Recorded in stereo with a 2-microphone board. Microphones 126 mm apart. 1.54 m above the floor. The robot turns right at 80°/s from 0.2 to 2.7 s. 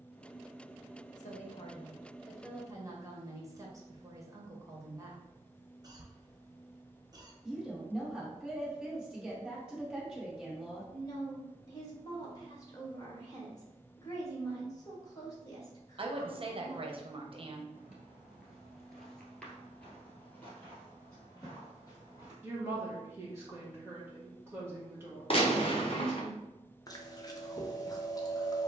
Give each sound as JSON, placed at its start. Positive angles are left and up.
{"t": 1.2, "sound": "a woman speaking", "azimuth_deg": 85, "distance_m": 1.3}
{"t": 5.8, "sound": "a cough", "side_deg": -30, "distance_m": 0.9}
{"t": 7.4, "sound": "a woman speaking", "side_deg": -5, "distance_m": 2.0}
{"t": 10.9, "sound": "a woman speaking", "side_deg": 30, "distance_m": 1.4}
{"t": 16.0, "sound": "a woman speaking", "side_deg": -45, "distance_m": 0.8}
{"t": 17.7, "sound": "footsteps", "side_deg": -10, "distance_m": 1.6}
{"t": 22.4, "sound": "a woman speaking", "side_deg": -20, "distance_m": 1.6}
{"t": 25.3, "sound": "a gunshot", "side_deg": 45, "distance_m": 0.8}
{"t": 26.9, "sound": "chewing", "side_deg": 30, "distance_m": 0.6}